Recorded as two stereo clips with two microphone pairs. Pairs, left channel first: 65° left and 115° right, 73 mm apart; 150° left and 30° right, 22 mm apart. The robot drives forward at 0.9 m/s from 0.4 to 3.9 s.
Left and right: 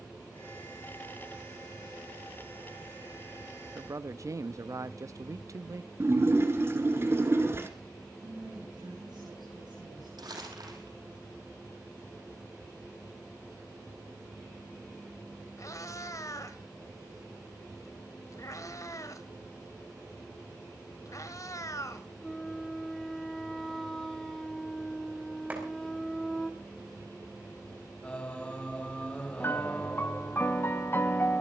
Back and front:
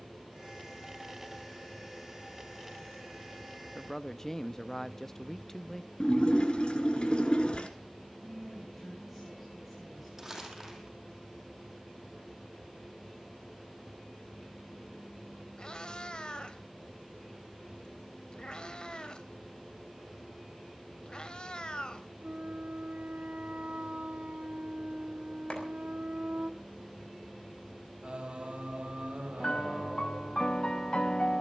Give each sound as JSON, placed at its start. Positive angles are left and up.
{"t": 3.8, "sound": "a man speaking", "azimuth_deg": -130, "distance_m": 0.5}
{"t": 6.0, "sound": "a splash", "azimuth_deg": -170, "distance_m": 1.8}
{"t": 8.2, "sound": "a woman speaking", "azimuth_deg": -110, "distance_m": 8.5}
{"t": 10.2, "sound": "crumpling", "azimuth_deg": -105, "distance_m": 6.0}
{"t": 15.6, "sound": "a cat meowing", "azimuth_deg": 105, "distance_m": 1.3}
{"t": 22.2, "sound": "a flute", "azimuth_deg": -20, "distance_m": 1.3}
{"t": 25.5, "sound": "a clap", "azimuth_deg": 175, "distance_m": 5.0}
{"t": 28.0, "sound": "singing", "azimuth_deg": -10, "distance_m": 1.3}
{"t": 29.4, "sound": "a piano", "azimuth_deg": 115, "distance_m": 1.0}